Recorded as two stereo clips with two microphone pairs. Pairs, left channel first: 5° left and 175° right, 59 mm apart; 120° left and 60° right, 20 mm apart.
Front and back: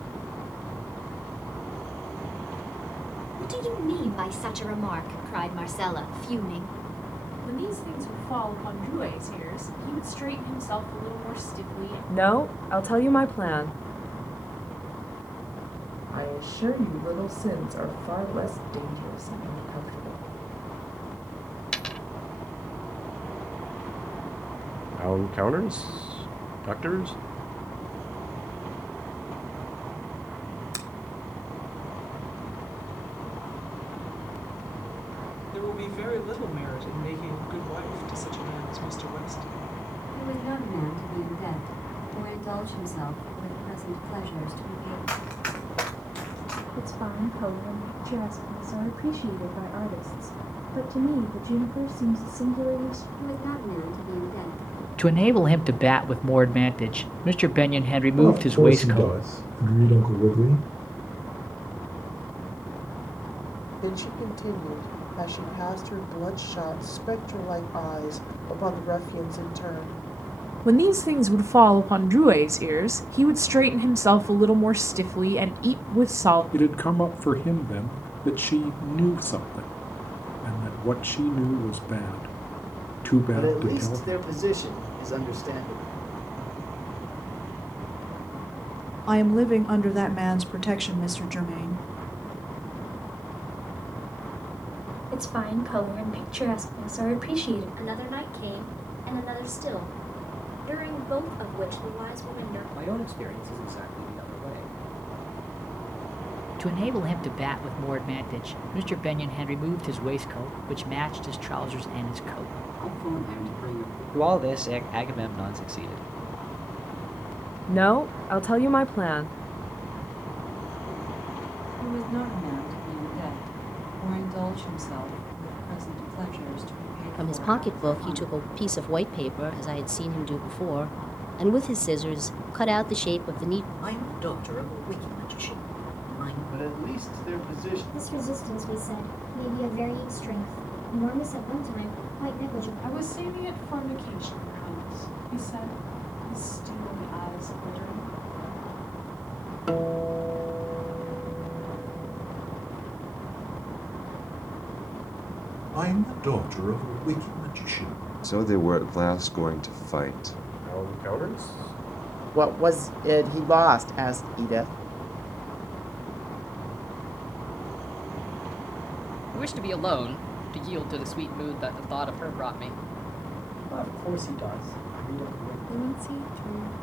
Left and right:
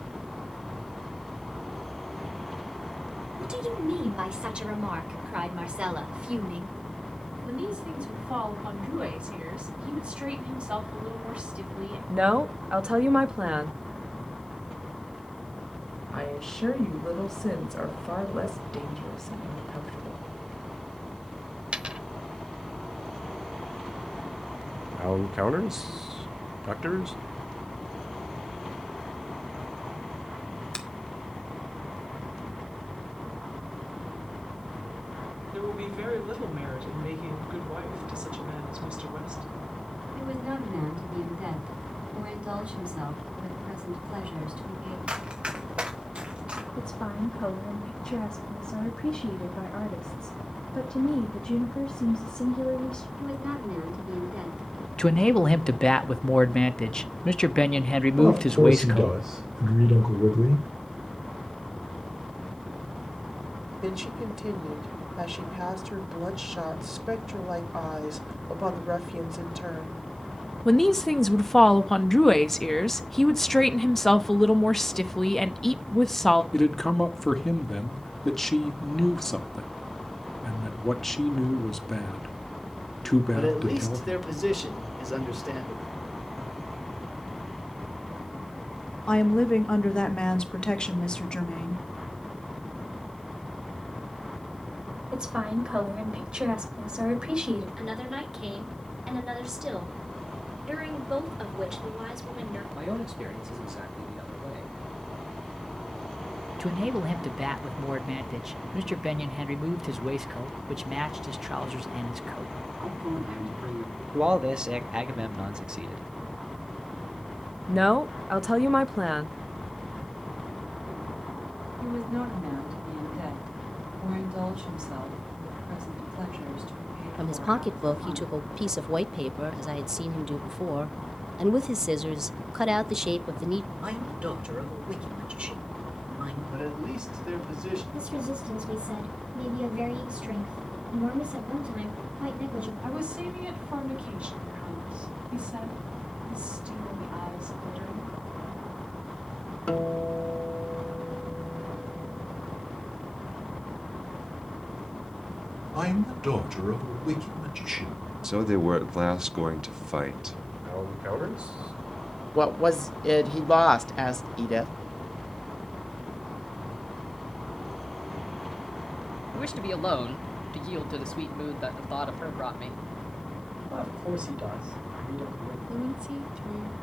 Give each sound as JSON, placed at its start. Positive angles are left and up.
{"t": 3.4, "sound": "a woman speaking", "azimuth_deg": -100, "distance_m": 3.5}
{"t": 7.5, "sound": "a woman speaking", "azimuth_deg": -50, "distance_m": 7.0}
{"t": 12.1, "sound": "a woman speaking", "azimuth_deg": -45, "distance_m": 1.0}
{"t": 16.1, "sound": "a woman speaking", "azimuth_deg": -170, "distance_m": 4.0}
{"t": 21.7, "sound": "a dropped coin", "azimuth_deg": -70, "distance_m": 1.0}
{"t": 24.9, "sound": "a man speaking", "azimuth_deg": -115, "distance_m": 0.7}
{"t": 30.7, "sound": "a finger snap", "azimuth_deg": 160, "distance_m": 1.8}
{"t": 35.5, "sound": "a woman speaking", "azimuth_deg": -80, "distance_m": 8.0}
{"t": 40.2, "sound": "a woman speaking", "azimuth_deg": -50, "distance_m": 6.0}
{"t": 45.1, "sound": "running footsteps", "azimuth_deg": -60, "distance_m": 4.5}
{"t": 46.8, "sound": "a woman speaking", "azimuth_deg": 165, "distance_m": 1.7}
{"t": 53.2, "sound": "a woman speaking", "azimuth_deg": -40, "distance_m": 3.0}
{"t": 55.0, "sound": "a man speaking", "azimuth_deg": 75, "distance_m": 0.8}
{"t": 58.2, "sound": "a man speaking", "azimuth_deg": -125, "distance_m": 3.0}
{"t": 63.8, "sound": "a woman speaking", "azimuth_deg": 15, "distance_m": 1.5}
{"t": 70.7, "sound": "a woman speaking", "azimuth_deg": -175, "distance_m": 0.9}
{"t": 76.5, "sound": "a man speaking", "azimuth_deg": 50, "distance_m": 1.3}
{"t": 83.3, "sound": "a man speaking", "azimuth_deg": -140, "distance_m": 2.5}
{"t": 89.1, "sound": "a woman speaking", "azimuth_deg": 100, "distance_m": 1.5}
{"t": 95.1, "sound": "a woman speaking", "azimuth_deg": -95, "distance_m": 4.0}
{"t": 97.8, "sound": "a woman speaking", "azimuth_deg": -125, "distance_m": 3.5}
{"t": 102.7, "sound": "a man speaking", "azimuth_deg": -115, "distance_m": 2.0}
{"t": 106.6, "sound": "a man speaking", "azimuth_deg": -95, "distance_m": 0.8}
{"t": 112.8, "sound": "a man speaking", "azimuth_deg": -80, "distance_m": 8.0}
{"t": 114.1, "sound": "a man speaking", "azimuth_deg": -100, "distance_m": 0.9}
{"t": 117.7, "sound": "a woman speaking", "azimuth_deg": 15, "distance_m": 0.6}
{"t": 121.8, "sound": "a woman speaking", "azimuth_deg": -90, "distance_m": 6.0}
{"t": 127.2, "sound": "a woman speaking", "azimuth_deg": -40, "distance_m": 0.6}
{"t": 133.8, "sound": "a man speaking", "azimuth_deg": -55, "distance_m": 3.0}
{"t": 136.5, "sound": "a man speaking", "azimuth_deg": -105, "distance_m": 4.5}
{"t": 137.9, "sound": "a woman speaking", "azimuth_deg": -40, "distance_m": 6.0}
{"t": 142.8, "sound": "a woman speaking", "azimuth_deg": -60, "distance_m": 7.5}
{"t": 149.7, "sound": "a guitar", "azimuth_deg": 105, "distance_m": 1.5}
{"t": 155.8, "sound": "a man speaking", "azimuth_deg": -125, "distance_m": 2.5}
{"t": 158.2, "sound": "a man speaking", "azimuth_deg": 0, "distance_m": 0.8}
{"t": 160.6, "sound": "a man speaking", "azimuth_deg": -45, "distance_m": 2.5}
{"t": 162.3, "sound": "a woman speaking", "azimuth_deg": 180, "distance_m": 0.8}
{"t": 169.3, "sound": "a man speaking", "azimuth_deg": 85, "distance_m": 1.2}
{"t": 173.7, "sound": "a man speaking", "azimuth_deg": -55, "distance_m": 4.5}
{"t": 175.7, "sound": "a woman speaking", "azimuth_deg": -35, "distance_m": 1.3}